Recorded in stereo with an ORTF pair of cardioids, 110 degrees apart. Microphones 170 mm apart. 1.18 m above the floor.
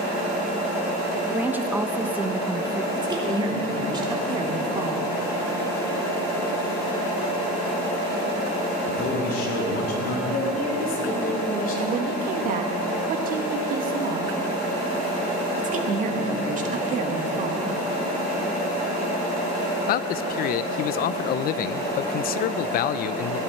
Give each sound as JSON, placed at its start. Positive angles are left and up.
{"t": 1.3, "sound": "a woman speaking", "azimuth_deg": -10, "distance_m": 1.0}
{"t": 3.0, "sound": "a woman speaking", "azimuth_deg": -25, "distance_m": 3.0}
{"t": 8.9, "sound": "a man speaking", "azimuth_deg": 70, "distance_m": 3.5}
{"t": 10.3, "sound": "a woman speaking", "azimuth_deg": 55, "distance_m": 3.0}
{"t": 11.8, "sound": "a woman speaking", "azimuth_deg": -60, "distance_m": 1.9}
{"t": 15.6, "sound": "a woman speaking", "azimuth_deg": -50, "distance_m": 1.9}
{"t": 19.9, "sound": "a man speaking", "azimuth_deg": 65, "distance_m": 0.5}